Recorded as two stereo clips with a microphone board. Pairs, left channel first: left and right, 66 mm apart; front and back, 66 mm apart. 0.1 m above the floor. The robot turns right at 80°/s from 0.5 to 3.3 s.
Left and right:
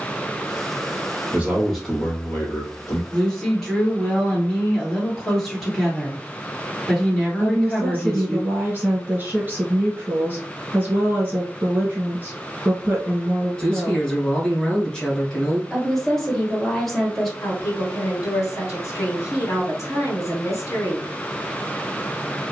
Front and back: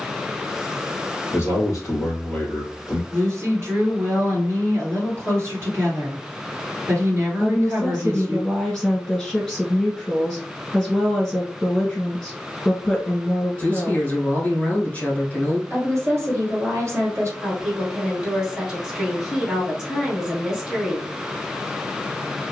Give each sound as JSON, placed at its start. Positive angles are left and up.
{"t": 1.3, "sound": "a man speaking", "azimuth_deg": -35, "distance_m": 1.5}
{"t": 3.1, "sound": "a woman speaking", "azimuth_deg": 165, "distance_m": 2.0}
{"t": 7.4, "sound": "a woman speaking", "azimuth_deg": -75, "distance_m": 1.4}
{"t": 13.6, "sound": "a man speaking", "azimuth_deg": 30, "distance_m": 1.6}
{"t": 15.7, "sound": "a woman speaking", "azimuth_deg": 175, "distance_m": 1.8}
{"t": 17.4, "sound": "a woman speaking", "azimuth_deg": 100, "distance_m": 1.9}